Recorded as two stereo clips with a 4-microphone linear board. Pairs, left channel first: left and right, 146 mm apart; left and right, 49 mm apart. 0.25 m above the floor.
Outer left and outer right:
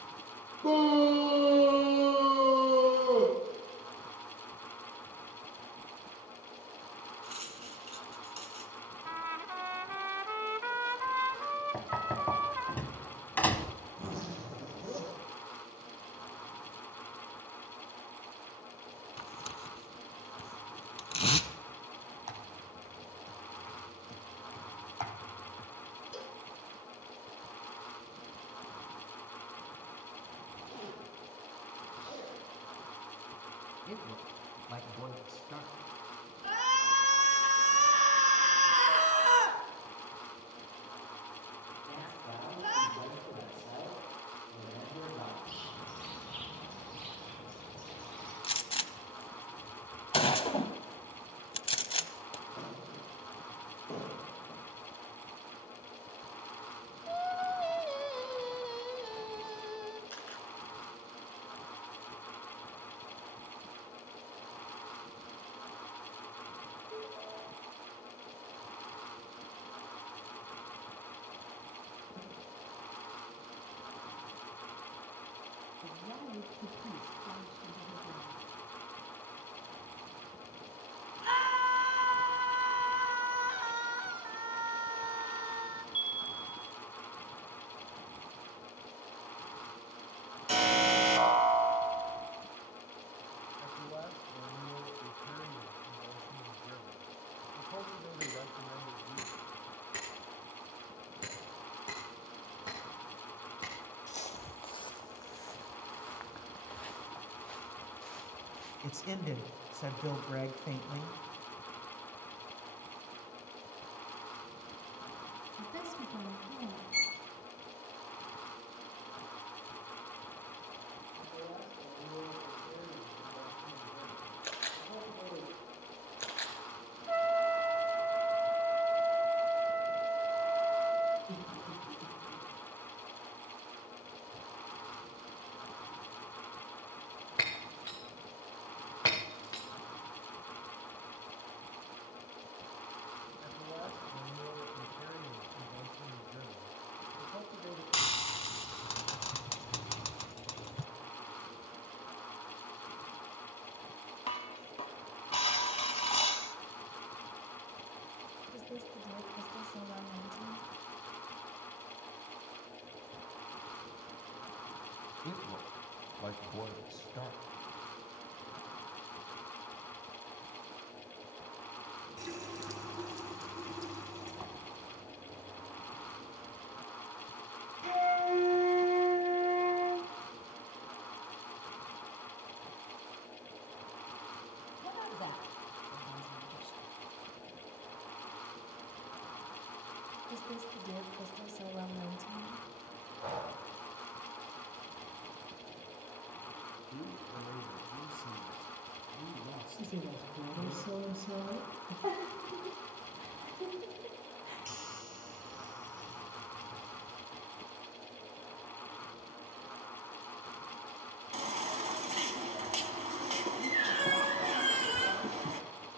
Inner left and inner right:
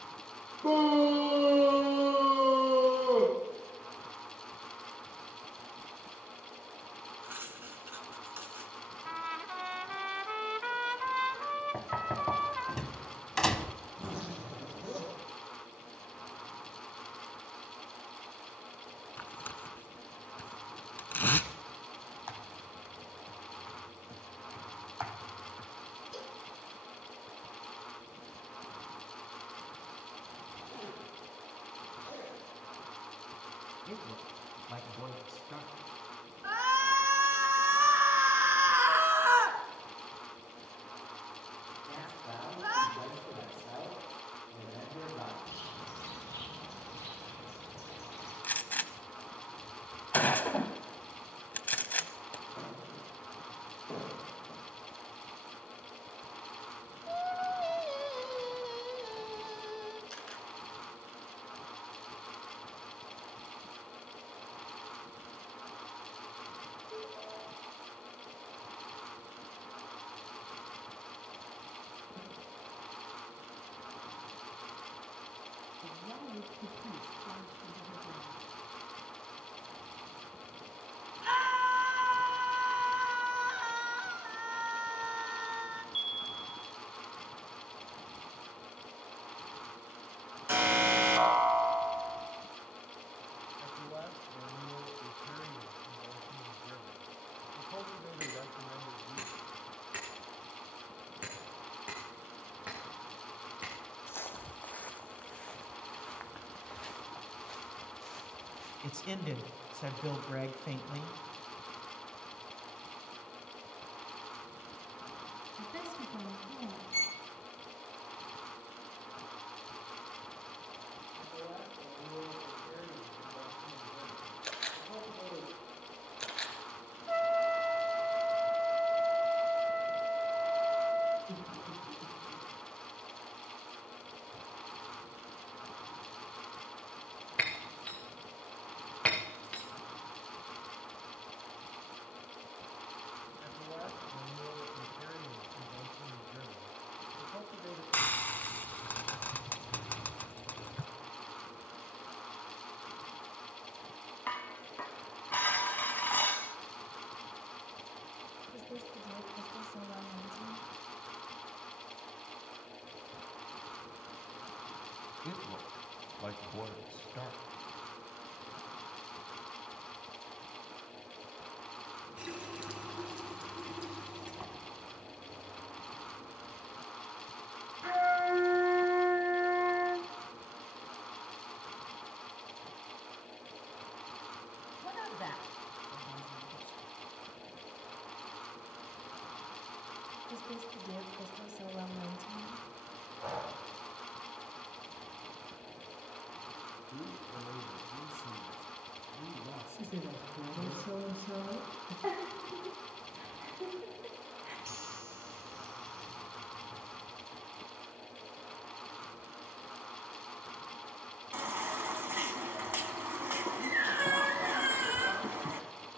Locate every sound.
0.6 s a scream: 50° right (ahead or behind), 8.5 m; by 3.3 s 40° right (ahead or behind), 10.5 m
7.2 s cutlery clinking: 50° right (ahead or behind), 1.8 m
9.1 s a trumpet: 20° right (ahead or behind), 0.8 m
11.7 s knocking: 15° left (ahead or behind), 1.4 m
13.9 s a zipper: 15° right (ahead or behind), 7.5 m
19.2 s tearing paper: 45° left (ahead or behind), 0.7 m
22.3 s typing on a keyboard: 55° right (ahead or behind), 2.5 m
26.1 s a cowbell: 5° right (ahead or behind), 1.2 m
30.5 s a zipper: 35° left (ahead or behind), 8 m
33.9 s a man speaking: 5° left (ahead or behind), 2.5 m
36.4 s a shout: 60° right (ahead or behind), 2.5 m
41.9 s a man speaking: 60° left (ahead or behind), 7.5 m
45.5 s a bird: 80° left, 7 m
48.4 s a gunshot: 45° left (ahead or behind), 0.7 m
52.6 s a thud: 25° left (ahead or behind), 8.5 m
57.1 s singing: 5° right (ahead or behind), 0.8 m
60.1 s a camera shutter: 15° left (ahead or behind), 3.5 m
66.9 s a ringtone: 25° right (ahead or behind), 2.5 m
72.2 s a snare drum: 25° right (ahead or behind), 5.5 m
75.8 s a woman speaking: centre (ahead or behind), 1.8 m
81.2 s a scream: 35° right (ahead or behind), 2.5 m
85.9 s a chime: 10° right (ahead or behind), 1.0 m
90.5 s an alarm: 50° right (ahead or behind), 4 m
93.6 s a man speaking: 20° left (ahead or behind), 1.2 m
98.2 s hammering: 35° right (ahead or behind), 8 m
104.1 s footsteps: 65° left (ahead or behind), 0.7 m; by 108.7 s 5° left (ahead or behind), 3 m
108.8 s a man speaking: 20° left (ahead or behind), 1.1 m
115.6 s a woman speaking: 30° right (ahead or behind), 3 m
116.9 s a violin: 70° left (ahead or behind), 0.6 m
121.2 s a man speaking: 55° left (ahead or behind), 7.5 m
124.4 s a camera shutter: 20° left (ahead or behind), 3 m
127.1 s a trumpet: 10° right (ahead or behind), 0.6 m
131.3 s laughter: 50° right (ahead or behind), 8 m
137.4 s breaking glass: 25° left (ahead or behind), 2.5 m
143.4 s a man speaking: 30° right (ahead or behind), 1.3 m
147.9 s frying: 45° left (ahead or behind), 0.6 m
154.3 s dishes clattering: 50° left (ahead or behind), 1.1 m
158.5 s a woman speaking: centre (ahead or behind), 1.3 m
165.2 s a man speaking: 30° left (ahead or behind), 1.1 m
172.2 s a running tap: 25° right (ahead or behind), 1.3 m
177.8 s a flute: 55° right (ahead or behind), 0.7 m
184.8 s a woman speaking: 40° left (ahead or behind), 1.9 m
190.3 s a woman speaking: 20° right (ahead or behind), 1.2 m
193.2 s breathing: 45° right (ahead or behind), 6.5 m
196.9 s a man speaking: 75° left (ahead or behind), 4 m
199.8 s a woman speaking: 40° right (ahead or behind), 3 m
202.0 s a giggle: 35° right (ahead or behind), 3.5 m
204.7 s a chime: 75° right (ahead or behind), 2 m
211.3 s a baby crying: 55° right (ahead or behind), 1.6 m